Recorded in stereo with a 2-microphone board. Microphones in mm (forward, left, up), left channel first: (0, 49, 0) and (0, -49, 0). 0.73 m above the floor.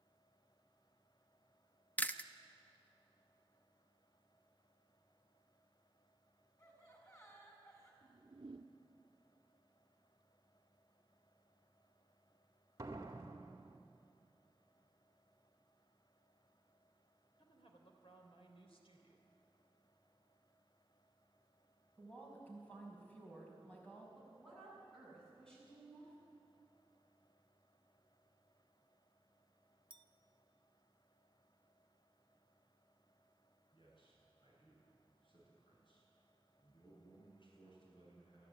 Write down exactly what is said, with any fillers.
The wall that confined the fjord, like all... What on earth was she doing that? Yes, I do, said the prince. And the old woman was forced to let him have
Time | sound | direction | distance
2.0 | chewing | 15° left (ahead or behind) | 0.6 m
6.6 | laughter | 35° left (ahead or behind) | 5.5 m
8.0 | a whoosh | 55° right (ahead or behind) | 1.0 m
12.8 | a door slam | 35° right (ahead or behind) | 1.9 m
17.4 | a woman speaking | 75° left (ahead or behind) | 3.5 m
22.0 | a woman speaking | 15° left (ahead or behind) | 5 m
24.1 | a woman speaking | 10° left (ahead or behind) | 8 m
29.9 | a clink | 60° right (ahead or behind) | 0.8 m
33.7 | a man speaking | 55° left (ahead or behind) | 8 m